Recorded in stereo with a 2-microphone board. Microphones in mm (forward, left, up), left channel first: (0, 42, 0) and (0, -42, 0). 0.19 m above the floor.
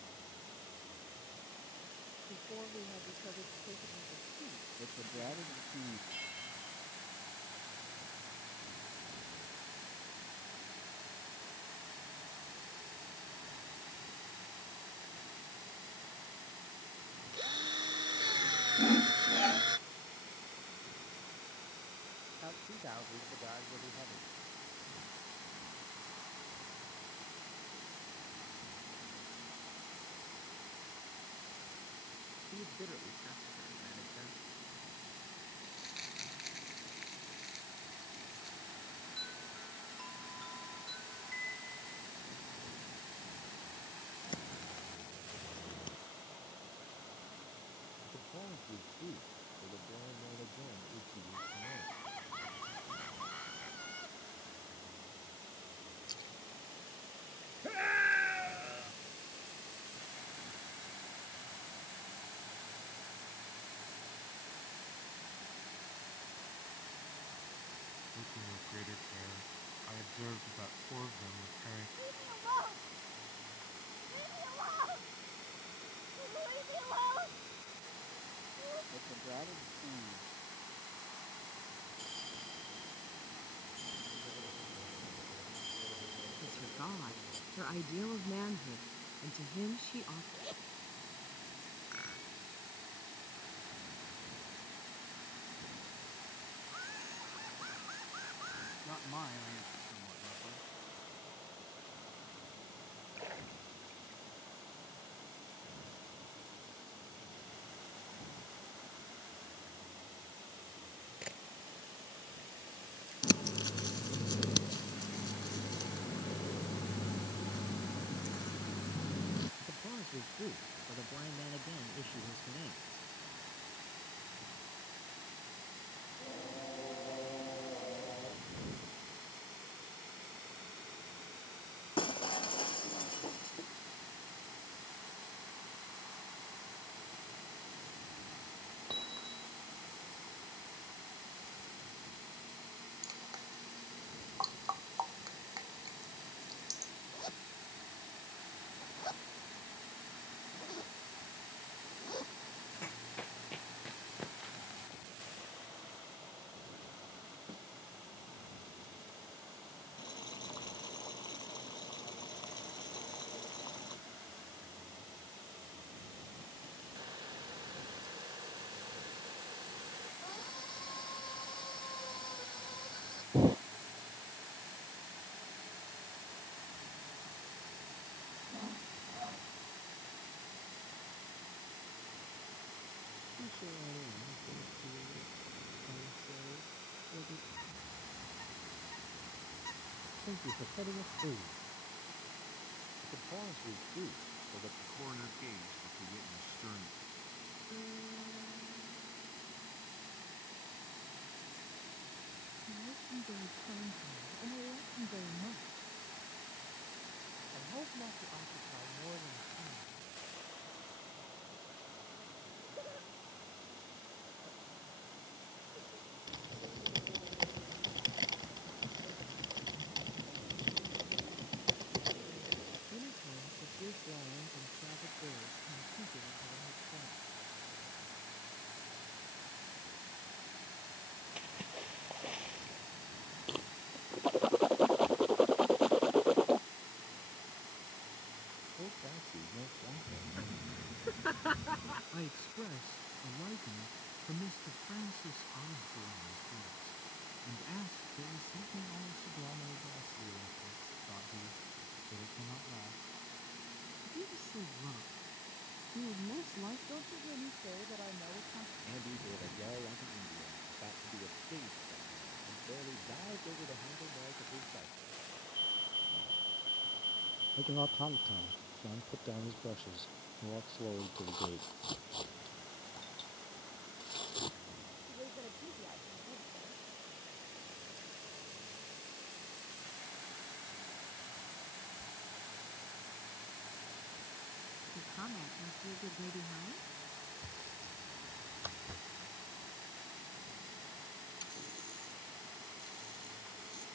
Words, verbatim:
Before we had decided to take it with a tea. With the bread or the cheese? About two thousand cigars will be heavy. He was bitterly satisfied, Manager. The forest was deep, so the boy rode again Uchi's canoe. Looking with greater care, I observed that four of them were carrying... Leave me alone! Leave me alone! Leave me alone! With the bread or the cheese? It's her god, her ideal of manhood, and to him she offers... Not mine, I answered somewhat roughly. The pause was brief, for the blind man again issued his commands. Be sure only ask when it's too late, and say, we'll be... Thank you for setting us free. The pause was brief, for the... The coroner gazed at the witness sternly. He has been very kind to me, and I like him very much. I hope not to occupy more than two minutes. Many times the fierce lions and savage bears came creeping upon his camp. Poor Betsy won't want me. I expressed a liking for Mister Francis Osborne's books, and asked... There is something almost sublime in audacity, Alexis, thought he, but I cannot laugh. If he was so rough, he would most like... Don't you hear me say that I know it's not... Andy gave a yell like an Indian, about to do a stage jumping act, and fairly dived over the handlebars of his bicycle. I do not come, come. John put down his brushes and walked slowly to the gate. He would have been enthusiastic, wouldn't they? Your comrades must be a good way behind?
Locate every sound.
2.3 s a woman speaking: 10° left (ahead or behind)
4.8 s a man speaking: 60° right (ahead or behind)
6.1 s a bell: 20° right (ahead or behind)
17.3 s a drill: 65° right (ahead or behind)
18.8 s sawing: 30° left (ahead or behind)
22.4 s a man speaking: 40° right (ahead or behind)
32.5 s a man speaking: 15° right (ahead or behind)
35.6 s crumpling: 5° right (ahead or behind)
38.8 s a chime: 10° left (ahead or behind)
44.2 s a bird: 65° left (ahead or behind)
48.0 s a man speaking: 75° left (ahead or behind)
51.3 s laughter: 20° left (ahead or behind)
56.1 s a splash: 55° left (ahead or behind)
57.6 s a scream: 15° right (ahead or behind)
68.2 s a man speaking: centre (ahead or behind)
72.0 s a shout: 60° right (ahead or behind)
78.9 s a man speaking: 60° right (ahead or behind)
82.0 s a bell: 5° left (ahead or behind)
86.4 s a woman speaking: 15° left (ahead or behind)
90.3 s a zipper: 10° right (ahead or behind)
91.9 s a rattle: 25° left (ahead or behind)
96.7 s laughter: 40° right (ahead or behind)
98.8 s a man speaking: 20° left (ahead or behind)
103.2 s a splash: 35° right (ahead or behind)
111.2 s a camera shutter: 10° right (ahead or behind)
113.2 s a bird: 60° left (ahead or behind)
119.6 s a man speaking: 20° left (ahead or behind)
126.1 s singing: 65° left (ahead or behind)
132.0 s breaking glass: 85° left
138.9 s hammering: 75° right (ahead or behind)
143.0 s dripping: 45° right (ahead or behind)
147.1 s a zipper: 60° left (ahead or behind)
152.8 s running footsteps: 30° left (ahead or behind); by 156.0 s 10° right (ahead or behind)
157.5 s a snare drum: 60° right (ahead or behind)
160.0 s boiling: 60° left (ahead or behind)
166.9 s boiling: 55° right (ahead or behind)
170.2 s a scream: 70° left (ahead or behind)
173.3 s a thud: 55° right (ahead or behind)
178.5 s sawing: 45° right (ahead or behind)
183.4 s a woman speaking: 65° right (ahead or behind)
187.5 s a bird: 40° left (ahead or behind)
190.3 s a man speaking: 85° right
193.0 s a man speaking: 55° right (ahead or behind)
194.8 s a man speaking: 25° right (ahead or behind)
197.7 s a guitar: 45° left (ahead or behind)
202.7 s a woman speaking: 35° right (ahead or behind)
207.5 s a man speaking: 60° right (ahead or behind)
212.5 s laughter: 40° right (ahead or behind)
216.3 s typing on a keyboard: 60° right (ahead or behind)
222.9 s a woman speaking: 25° right (ahead or behind)
231.4 s a splash: 15° right (ahead or behind)
233.5 s a whoosh: 5° right (ahead or behind)
238.8 s a man speaking: 35° right (ahead or behind)
240.1 s laughter: 15° left (ahead or behind)
242.1 s a man speaking: 20° left (ahead or behind)
248.2 s a man speaking: 20° left (ahead or behind)
254.1 s a woman speaking: 35° right (ahead or behind)
256.9 s a woman speaking: 60° right (ahead or behind)
258.9 s a man speaking: 20° right (ahead or behind)
265.5 s a fire alarm: 55° left (ahead or behind)
267.6 s a man speaking: 10° left (ahead or behind)
271.0 s tearing paper: 75° left (ahead or behind)
275.1 s a woman speaking: 40° right (ahead or behind)
282.0 s a thud: 35° right (ahead or behind)
284.9 s a woman speaking: centre (ahead or behind)
287.4 s sawing: 25° right (ahead or behind)
291.4 s a running tap: 55° left (ahead or behind)